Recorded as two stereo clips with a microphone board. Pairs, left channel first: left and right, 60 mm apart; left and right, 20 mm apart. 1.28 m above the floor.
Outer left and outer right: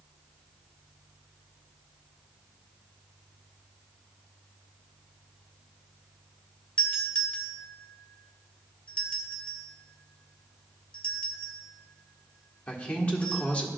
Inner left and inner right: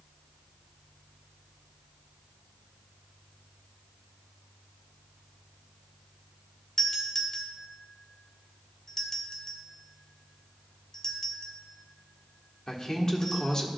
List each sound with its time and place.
6.8 s a doorbell: 20° left (ahead or behind), 1.3 m
12.7 s a man speaking: 25° left (ahead or behind), 1.5 m